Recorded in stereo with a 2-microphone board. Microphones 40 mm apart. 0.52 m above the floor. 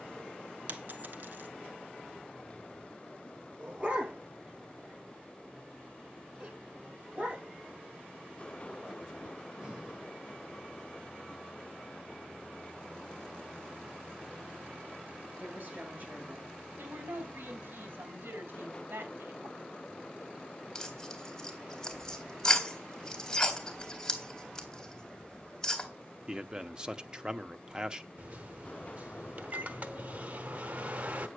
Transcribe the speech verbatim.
There were no green peas on the dinner table that day. He had been in such a tremor of passion.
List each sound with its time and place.
0.7 s a dropped coin: 50° right (ahead or behind), 1.4 m
3.6 s a dog barking: 30° right (ahead or behind), 3.5 m
9.4 s breathing: 25° right (ahead or behind), 3 m
15.4 s a woman speaking: 45° right (ahead or behind), 9 m
16.8 s a woman speaking: 75° right (ahead or behind), 4.5 m
20.8 s tearing paper: 15° left (ahead or behind), 2 m
26.3 s a man speaking: 20° right (ahead or behind), 0.8 m
28.2 s a microwave: 45° right (ahead or behind), 0.9 m